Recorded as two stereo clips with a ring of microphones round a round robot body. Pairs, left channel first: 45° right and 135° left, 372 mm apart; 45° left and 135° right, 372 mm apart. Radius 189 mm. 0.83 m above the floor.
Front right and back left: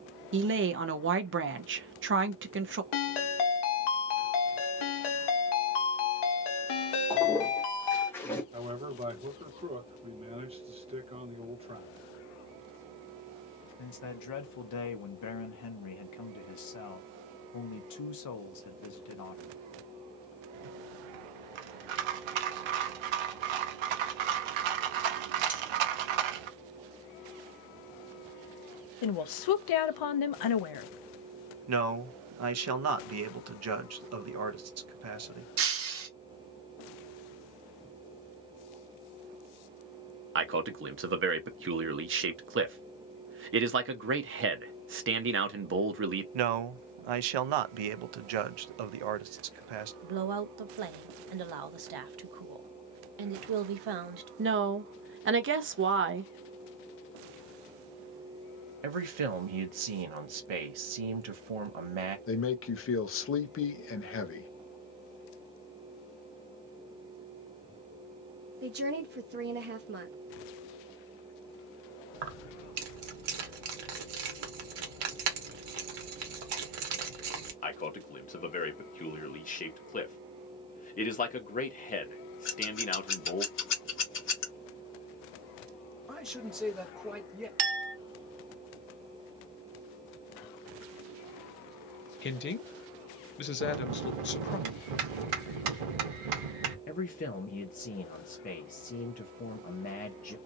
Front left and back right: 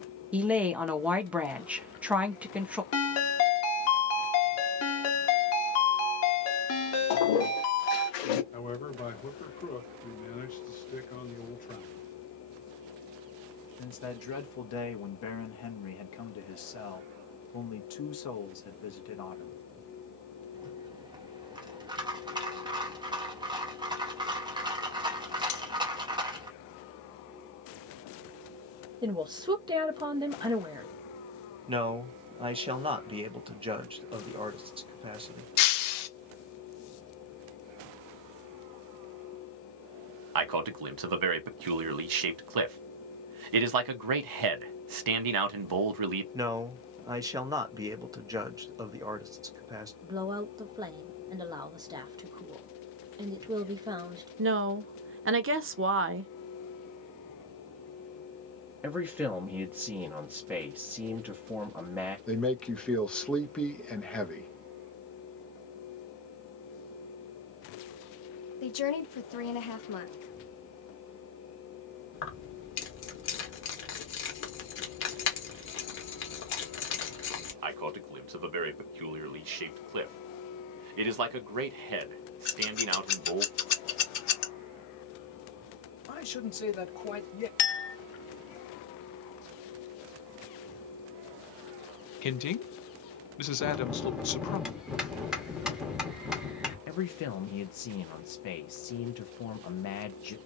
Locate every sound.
0.3 s a woman speaking: 140° left, 0.6 m
2.9 s a ringtone: 10° right, 1.0 m
7.1 s a toilet flushing: 40° left, 0.7 m
8.5 s a man speaking: 80° left, 1.1 m
13.8 s a man speaking: 5° right, 0.8 m
20.5 s a rattle: 145° left, 0.7 m
25.5 s cutlery clinking: 65° left, 1.2 m
29.0 s a woman speaking: 60° right, 0.6 m
31.7 s a man speaking: 155° left, 0.7 m
35.6 s breaking glass: 75° left, 0.6 m
40.4 s a man speaking: 165° right, 0.7 m
46.3 s a man speaking: 145° left, 0.5 m
50.0 s a woman speaking: 145° left, 0.8 m
54.4 s a woman speaking: straight behind, 0.6 m
58.8 s a man speaking: 140° left, 0.8 m
62.3 s a man speaking: 40° right, 0.7 m
68.6 s a woman speaking: 75° left, 0.9 m
72.1 s keys jangling: 105° left, 1.1 m
77.6 s a man speaking: 110° right, 0.9 m
82.5 s scissors: 15° left, 1.3 m
86.1 s a man speaking: 45° left, 1.3 m
87.6 s a clink: 105° left, 0.9 m
92.2 s a woman speaking: 15° left, 0.6 m
93.6 s a bell: 135° left, 1.0 m
96.9 s a man speaking: 20° left, 0.6 m